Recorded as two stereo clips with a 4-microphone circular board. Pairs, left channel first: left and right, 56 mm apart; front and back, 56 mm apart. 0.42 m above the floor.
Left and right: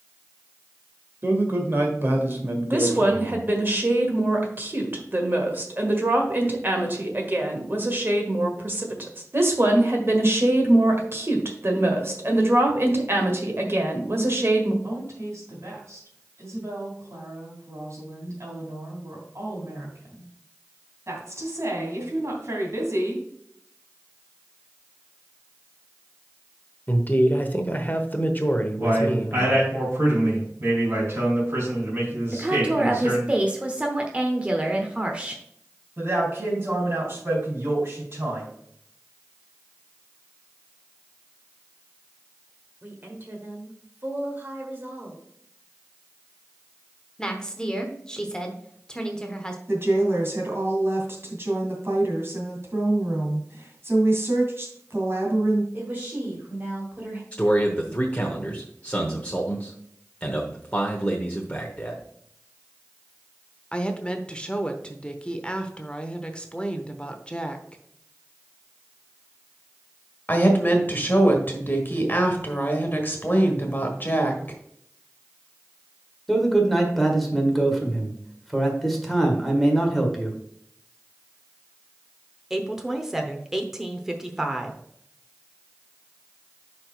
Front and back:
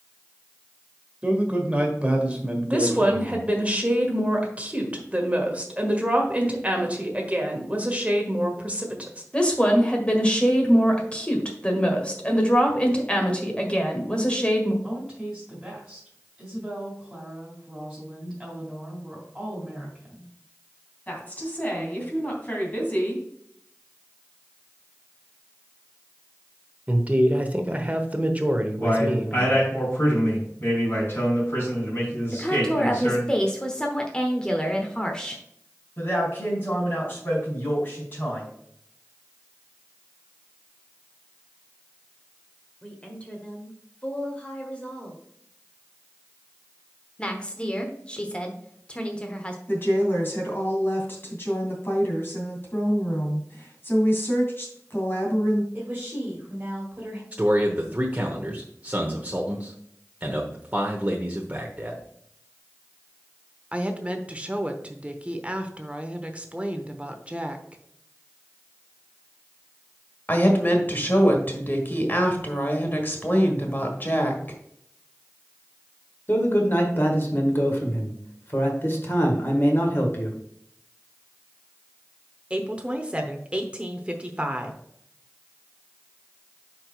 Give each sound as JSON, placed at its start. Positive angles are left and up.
{"t": 1.2, "sound": "a man speaking", "azimuth_deg": -120, "distance_m": 1.8}
{"t": 2.7, "sound": "a woman speaking", "azimuth_deg": -125, "distance_m": 1.6}
{"t": 9.3, "sound": "a woman speaking", "azimuth_deg": -65, "distance_m": 1.6}
{"t": 14.8, "sound": "a woman speaking", "azimuth_deg": -95, "distance_m": 2.5}
{"t": 21.1, "sound": "a woman speaking", "azimuth_deg": -60, "distance_m": 2.5}
{"t": 26.9, "sound": "a man speaking", "azimuth_deg": 125, "distance_m": 1.0}
{"t": 28.8, "sound": "a man speaking", "azimuth_deg": -50, "distance_m": 4.0}
{"t": 32.3, "sound": "a woman speaking", "azimuth_deg": -55, "distance_m": 0.9}
{"t": 36.0, "sound": "a man speaking", "azimuth_deg": -55, "distance_m": 4.0}
{"t": 42.8, "sound": "a woman speaking", "azimuth_deg": -60, "distance_m": 1.8}
{"t": 47.2, "sound": "a woman speaking", "azimuth_deg": 35, "distance_m": 1.1}
{"t": 49.7, "sound": "a woman speaking", "azimuth_deg": -50, "distance_m": 2.5}
{"t": 55.7, "sound": "a woman speaking", "azimuth_deg": -130, "distance_m": 1.9}
{"t": 57.3, "sound": "a man speaking", "azimuth_deg": 135, "distance_m": 0.9}
{"t": 63.7, "sound": "a woman speaking", "azimuth_deg": 135, "distance_m": 0.9}
{"t": 70.3, "sound": "a woman speaking", "azimuth_deg": 45, "distance_m": 1.6}
{"t": 76.3, "sound": "a man speaking", "azimuth_deg": 5, "distance_m": 1.8}
{"t": 82.5, "sound": "a woman speaking", "azimuth_deg": -165, "distance_m": 0.8}